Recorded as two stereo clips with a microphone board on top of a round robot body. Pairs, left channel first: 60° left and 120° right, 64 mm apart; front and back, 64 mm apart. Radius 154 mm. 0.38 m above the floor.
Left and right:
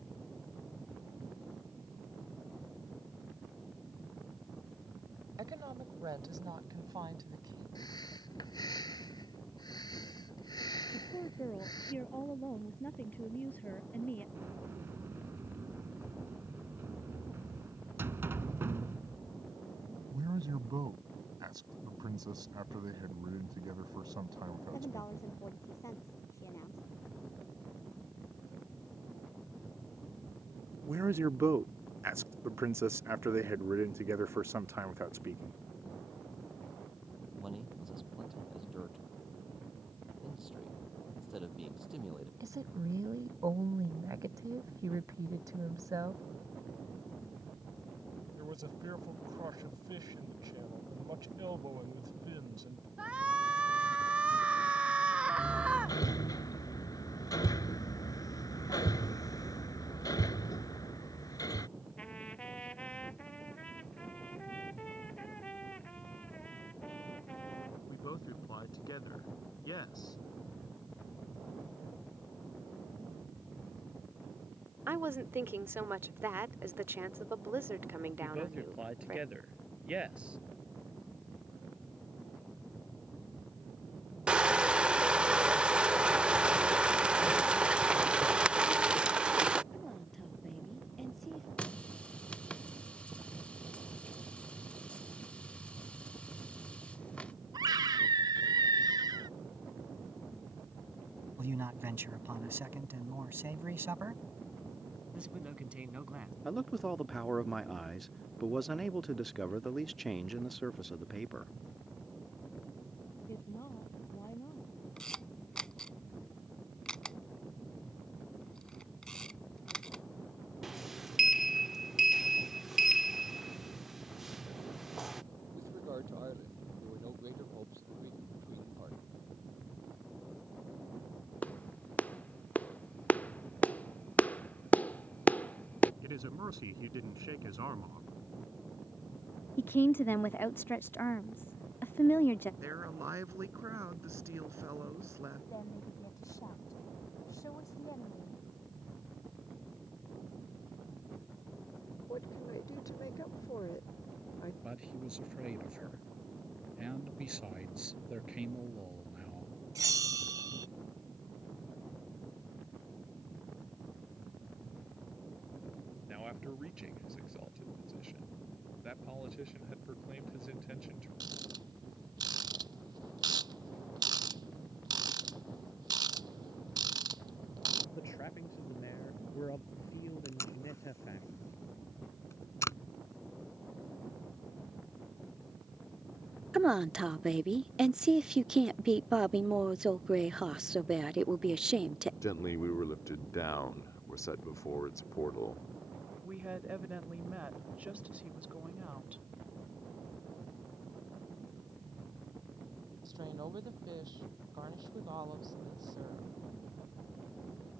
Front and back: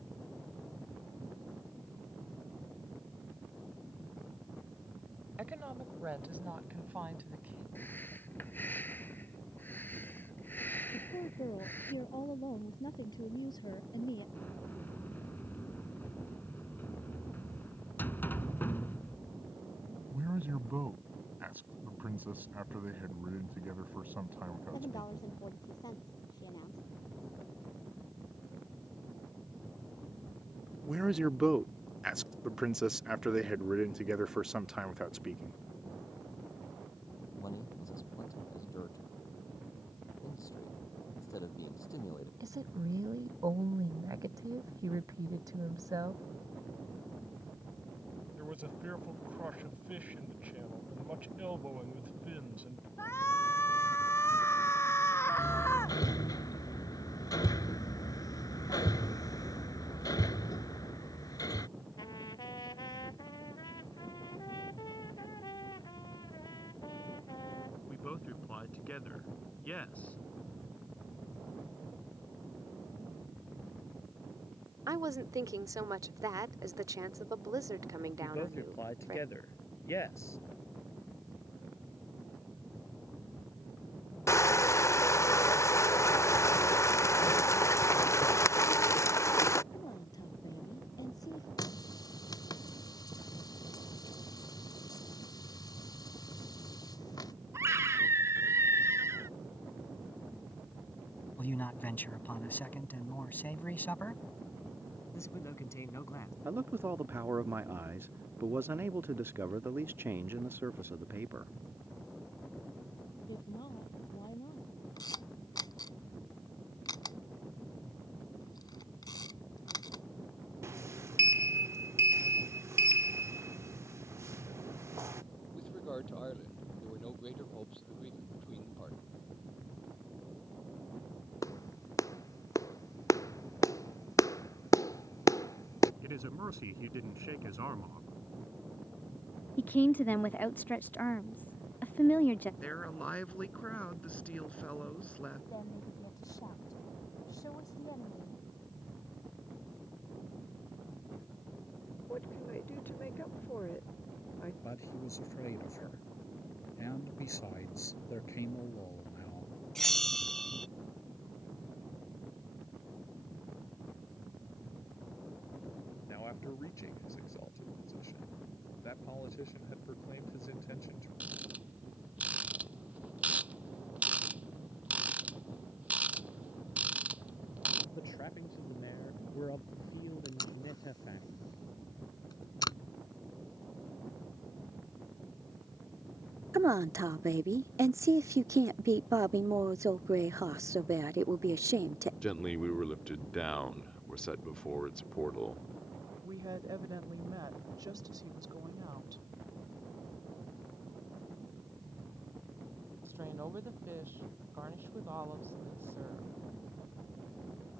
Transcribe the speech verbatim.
Economic rent is not confined to the key. The poor girl, here all alone with nothing to amuse her, and me. Where is your boat? Asked the princess after they had ridden together for some time without speaking. Seven dollars and forty-two cents, she announced. Where is your boat? Asked the princess after they had ridden together for some time without speaking. Money was as plenty as dirt. Industry, instead of being stimulated. Is it really only negative? He repeated to himself. There was a fearful crush of fish in the channel, and much elbowing with fins and... We both replied together, yes. I wasn't thinking so much of that as the chance of a blizzard coming down on you. We both replied together, yes. Come on, tough baby, and see if... Will you not venture upon a second and more savory supper? This window contained no glass. I looked with all the power of my eyes, but was unable to discover the least change in the surface of the paper. If not, why not? With regard to Ireland, there were no greater hopes of agreement between the parties. It is a mercy he didn't shake his arm off. He came to them with outstretched arms, a familiar gesture. They're a lively crowd, the Steel fellows, laughed. Then they began to shout, "Show us the enemy." What can I do to make up for it? I... But he was afraid of her. And besides, there came a lull now. Now, after reaching his exalted position, that politician had proclaimed his intention to... The trappings of the mare were of the field in netta fashion. Come on, tall baby, and see if you can't beat Bobby Moore's old gray horse so bad it will be a shame to... Gently we were lifted down, were set before its portal. We had evidently met just as he was going out. Strain over the fish, garnish with olives, and serve.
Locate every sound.
5.4 s a woman speaking: 115° right
7.8 s breathing: 60° left
10.9 s a woman speaking: 5° right
14.3 s a sliding door: 60° right
20.1 s a man speaking: 120° right
24.7 s a woman speaking: 20° left
30.9 s a man speaking: 100° right
37.4 s a man speaking: 35° right
42.4 s a woman speaking: 150° right
48.4 s a man speaking: 110° right
53.0 s a shout: 45° right
55.4 s hammering: 30° left
62.0 s a trumpet: 10° right
67.9 s a man speaking: 70° left
74.9 s a woman speaking: 165° right
78.2 s a man speaking: 45° right
84.3 s crushing: 45° right
89.7 s a woman speaking: 25° right
91.6 s a running tap: 10° right
97.5 s a scream: 130° right
101.4 s a man speaking: 65° right
105.1 s a man speaking: 45° right
106.4 s a man speaking: 150° left
113.3 s a woman speaking: 10° left
115.0 s a camera shutter: 15° right
120.6 s a sliding door: 160° left
125.5 s a man speaking: 75° right
131.4 s a clap: straight ahead
136.0 s a man speaking: 140° right
139.6 s a woman speaking: 40° left
142.6 s a woman speaking: 70° right
145.5 s a woman speaking: 30° left
152.1 s a woman speaking: 55° left
154.6 s a man speaking: 40° right
159.8 s a bell: 85° right
166.1 s a man speaking: 40° right
171.2 s a rattle: 110° right
177.9 s a man speaking: 25° left
180.2 s tape being pulled: 15° left
186.5 s a woman speaking: 165° left
192.2 s a man speaking: 75° left
196.2 s a woman speaking: 175° left
203.1 s a woman speaking: 125° right